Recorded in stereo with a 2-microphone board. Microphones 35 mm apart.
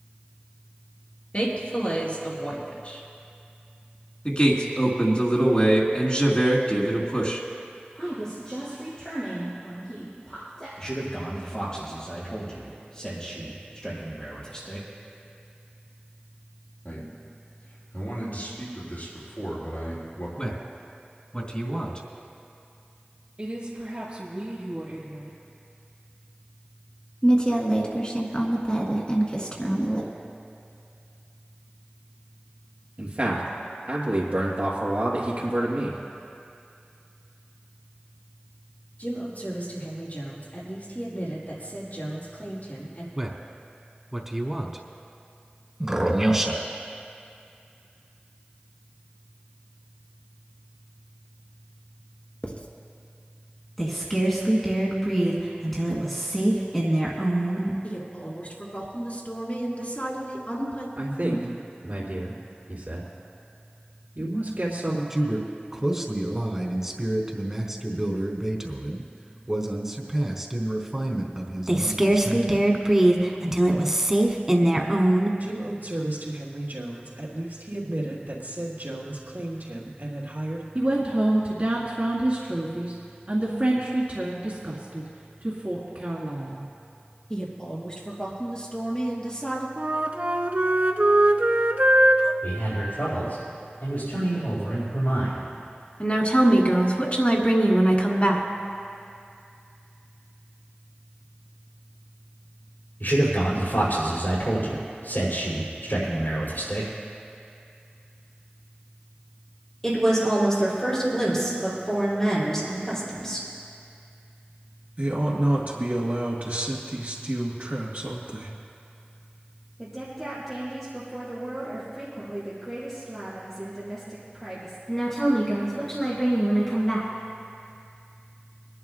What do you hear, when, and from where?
1.3 s a woman speaking: 40° left (ahead or behind), 3 m
4.2 s a man speaking: 30° left (ahead or behind), 1.8 m
8.0 s a woman speaking: 20° left (ahead or behind), 5 m
10.8 s a man speaking: 20° left (ahead or behind), 4 m
16.9 s a man speaking: 50° left (ahead or behind), 4.5 m
20.4 s a man speaking: 30° left (ahead or behind), 1.8 m
23.4 s a woman speaking: 30° right (ahead or behind), 5.5 m
27.2 s a woman speaking: 30° left (ahead or behind), 1.6 m
33.0 s a man speaking: 45° right (ahead or behind), 3 m
39.0 s a woman speaking: 50° left (ahead or behind), 4.5 m
43.1 s a man speaking: 10° right (ahead or behind), 1.0 m
45.8 s a man speaking: 10° right (ahead or behind), 1.4 m
52.4 s writing: 40° left (ahead or behind), 1.1 m
53.8 s a woman speaking: 5° left (ahead or behind), 1.8 m
57.8 s a woman speaking: 45° left (ahead or behind), 2 m
61.0 s a man speaking: 60° right (ahead or behind), 3 m
65.1 s a man speaking: 10° right (ahead or behind), 1.2 m
71.7 s a woman speaking: 15° right (ahead or behind), 1.0 m
75.4 s a woman speaking: 65° right (ahead or behind), 3 m
80.8 s a woman speaking: 40° right (ahead or behind), 2 m
87.3 s a woman speaking: 25° left (ahead or behind), 3 m
89.8 s a flute: 50° right (ahead or behind), 0.6 m
92.4 s a man speaking: 55° left (ahead or behind), 5 m
96.0 s a woman speaking: 40° left (ahead or behind), 1.4 m
103.0 s a man speaking: 65° left (ahead or behind), 5.5 m
109.8 s a woman speaking: 15° left (ahead or behind), 4.5 m
115.0 s a man speaking: 50° right (ahead or behind), 2.5 m
119.8 s a woman speaking: centre (ahead or behind), 4 m
124.9 s a woman speaking: 15° left (ahead or behind), 1.8 m